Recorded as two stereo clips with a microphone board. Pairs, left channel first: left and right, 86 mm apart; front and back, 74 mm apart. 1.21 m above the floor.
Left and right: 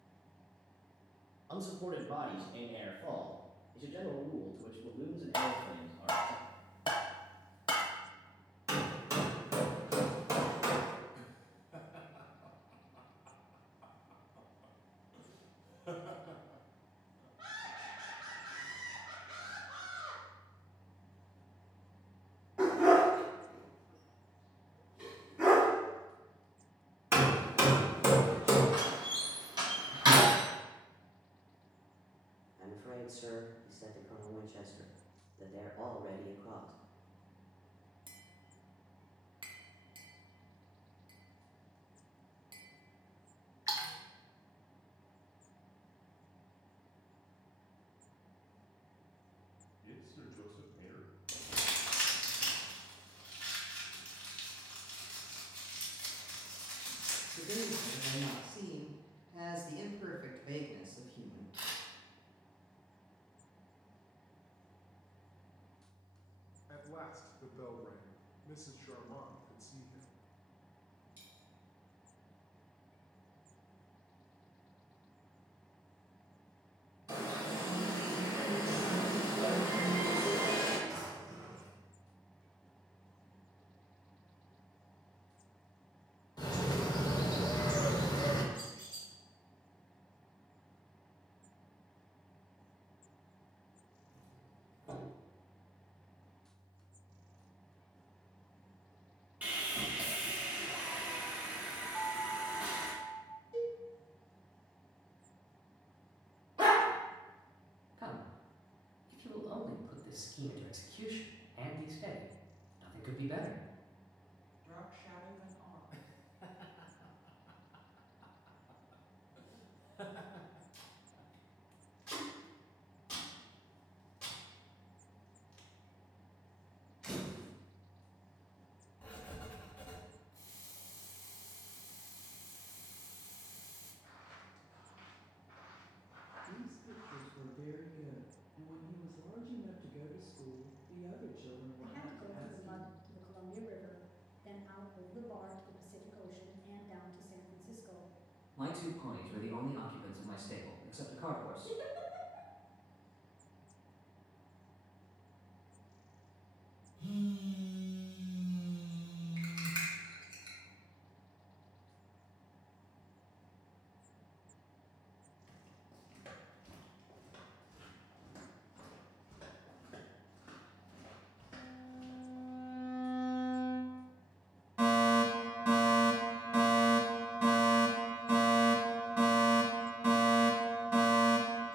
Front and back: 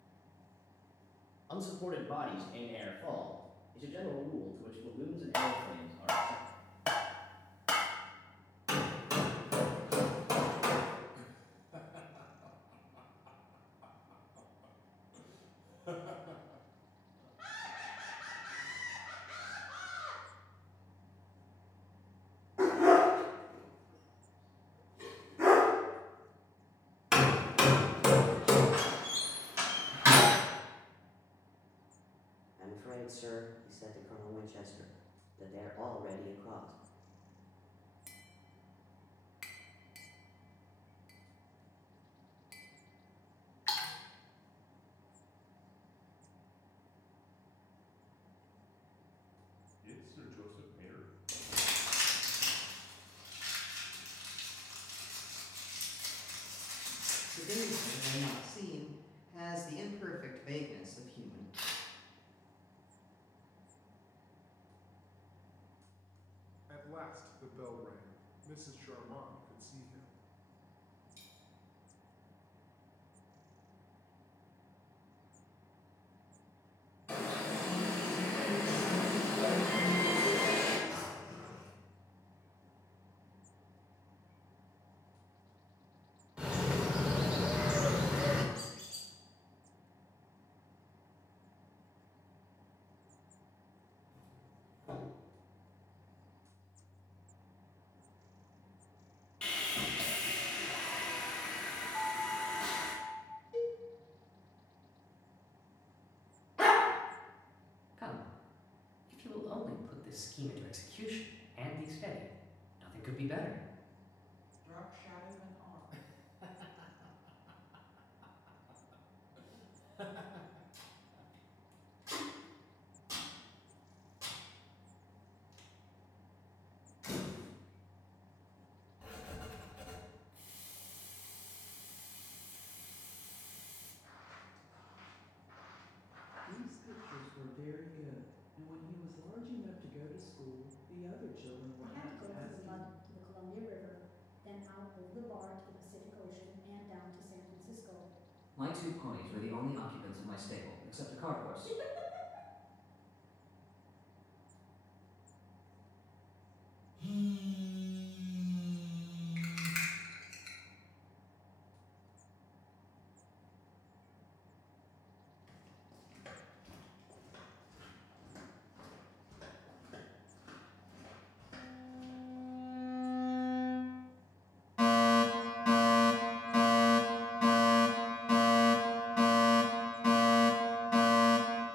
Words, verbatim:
Unsupported bodies in air fall is a general rule to which balloons and airplanes are accepted. I'm afraid, sir, he said to Colonel Winchester, that they're already across. It's Sir Joseph Mayer. The danger, though not seen, has the imperfect vagueness of human. At last the bell rang. Missus Charmant could see him. If you will only put this scheme into execution and be steady, nothing could be better. Drop shadow and on. These pictures were very good. And when he was large enough to go to school, the other children were happy to go to the, to the Columbia River, then out over the bar to the Pacific Ocean and down to San Francisco. My two ponies were the only occupants of my stable, except a cart horse.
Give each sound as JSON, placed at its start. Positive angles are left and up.
{"t": 1.5, "sound": "a man speaking", "azimuth_deg": -40, "distance_m": 0.8}
{"t": 5.3, "sound": "tapping", "azimuth_deg": 70, "distance_m": 0.7}
{"t": 8.7, "sound": "hammering", "azimuth_deg": -145, "distance_m": 1.0}
{"t": 11.1, "sound": "laughter", "azimuth_deg": -175, "distance_m": 1.3}
{"t": 17.4, "sound": "laughter", "azimuth_deg": -95, "distance_m": 0.6}
{"t": 22.6, "sound": "a dog barking", "azimuth_deg": -160, "distance_m": 0.9}
{"t": 27.1, "sound": "hammering", "azimuth_deg": -105, "distance_m": 0.9}
{"t": 28.7, "sound": "a door slam", "azimuth_deg": -125, "distance_m": 0.9}
{"t": 32.6, "sound": "a man speaking", "azimuth_deg": -135, "distance_m": 1.6}
{"t": 38.1, "sound": "tapping", "azimuth_deg": -95, "distance_m": 0.5}
{"t": 43.7, "sound": "a splash", "azimuth_deg": -50, "distance_m": 0.7}
{"t": 49.8, "sound": "a man speaking", "azimuth_deg": 135, "distance_m": 0.8}
{"t": 51.3, "sound": "crumpling", "azimuth_deg": 160, "distance_m": 1.0}
{"t": 57.3, "sound": "a man speaking", "azimuth_deg": -80, "distance_m": 0.9}
{"t": 61.5, "sound": "a camera shutter", "azimuth_deg": -75, "distance_m": 1.5}
{"t": 66.7, "sound": "a man speaking", "azimuth_deg": 130, "distance_m": 0.6}
{"t": 71.2, "sound": "a dropped coin", "azimuth_deg": -150, "distance_m": 1.4}
{"t": 77.1, "sound": "an alarm", "azimuth_deg": -55, "distance_m": 1.8}
{"t": 80.9, "sound": "a drawer", "azimuth_deg": -140, "distance_m": 1.5}
{"t": 86.4, "sound": "a bird", "azimuth_deg": 110, "distance_m": 0.6}
{"t": 88.5, "sound": "a squeak", "azimuth_deg": -80, "distance_m": 1.5}
{"t": 94.1, "sound": "a doorbell", "azimuth_deg": -140, "distance_m": 1.6}
{"t": 99.4, "sound": "sawing", "azimuth_deg": -55, "distance_m": 0.7}
{"t": 101.9, "sound": "a bell", "azimuth_deg": -145, "distance_m": 1.0}
{"t": 103.5, "sound": "a cowbell", "azimuth_deg": -80, "distance_m": 1.6}
{"t": 106.6, "sound": "a dog barking", "azimuth_deg": -80, "distance_m": 1.2}
{"t": 108.0, "sound": "a man speaking", "azimuth_deg": -95, "distance_m": 0.9}
{"t": 114.5, "sound": "a woman speaking", "azimuth_deg": -160, "distance_m": 1.3}
{"t": 115.9, "sound": "laughter", "azimuth_deg": 150, "distance_m": 0.9}
{"t": 120.7, "sound": "tape being pulled", "azimuth_deg": 165, "distance_m": 1.1}
{"t": 127.0, "sound": "a camera shutter", "azimuth_deg": 10, "distance_m": 0.7}
{"t": 129.0, "sound": "writing", "azimuth_deg": 140, "distance_m": 0.7}
{"t": 130.3, "sound": "a running tap", "azimuth_deg": 120, "distance_m": 0.6}
{"t": 134.0, "sound": "footsteps", "azimuth_deg": 180, "distance_m": 1.6}
{"t": 136.4, "sound": "a woman speaking", "azimuth_deg": -130, "distance_m": 1.3}
{"t": 141.8, "sound": "a woman speaking", "azimuth_deg": 175, "distance_m": 1.4}
{"t": 148.6, "sound": "a man speaking", "azimuth_deg": -150, "distance_m": 1.5}
{"t": 151.6, "sound": "a giggle", "azimuth_deg": -110, "distance_m": 1.9}
{"t": 157.0, "sound": "a phone buzzing", "azimuth_deg": -85, "distance_m": 1.6}
{"t": 159.4, "sound": "a rattle", "azimuth_deg": -90, "distance_m": 0.9}
{"t": 165.5, "sound": "footsteps", "azimuth_deg": -55, "distance_m": 1.2}
{"t": 171.5, "sound": "a violin", "azimuth_deg": -30, "distance_m": 0.9}
{"t": 174.8, "sound": "a fire alarm", "azimuth_deg": -60, "distance_m": 1.3}